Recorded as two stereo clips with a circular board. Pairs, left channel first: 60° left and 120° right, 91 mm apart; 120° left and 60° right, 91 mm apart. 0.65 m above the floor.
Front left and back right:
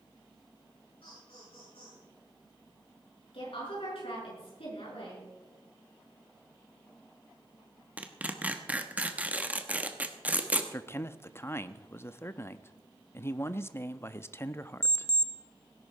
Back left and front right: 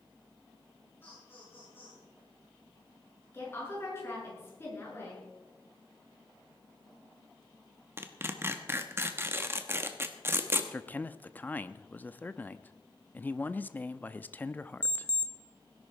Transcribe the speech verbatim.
Get off of our track and spin that way. Sir Kenneth the Kind was the third knight, and he won his name by his tender heart.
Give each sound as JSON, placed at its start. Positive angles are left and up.
{"t": 1.0, "sound": "laughter", "azimuth_deg": 55, "distance_m": 8.0}
{"t": 3.3, "sound": "a woman speaking", "azimuth_deg": 60, "distance_m": 7.5}
{"t": 8.0, "sound": "tearing paper", "azimuth_deg": -65, "distance_m": 1.1}
{"t": 10.7, "sound": "a man speaking", "azimuth_deg": 75, "distance_m": 0.6}
{"t": 14.8, "sound": "an alarm clock", "azimuth_deg": 10, "distance_m": 0.9}